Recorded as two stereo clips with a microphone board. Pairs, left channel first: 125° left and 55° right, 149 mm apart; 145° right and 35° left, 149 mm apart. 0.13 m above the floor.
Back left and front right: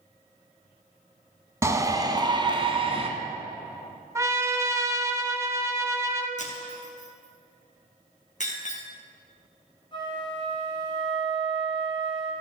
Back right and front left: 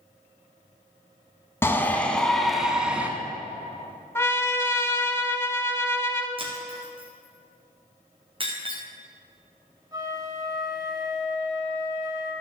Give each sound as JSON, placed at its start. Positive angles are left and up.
{"t": 1.6, "sound": "a shout", "azimuth_deg": -95, "distance_m": 1.2}
{"t": 4.2, "sound": "a trumpet", "azimuth_deg": -95, "distance_m": 0.9}
{"t": 6.4, "sound": "breaking glass", "azimuth_deg": 90, "distance_m": 2.5}
{"t": 9.9, "sound": "a flute", "azimuth_deg": 85, "distance_m": 2.0}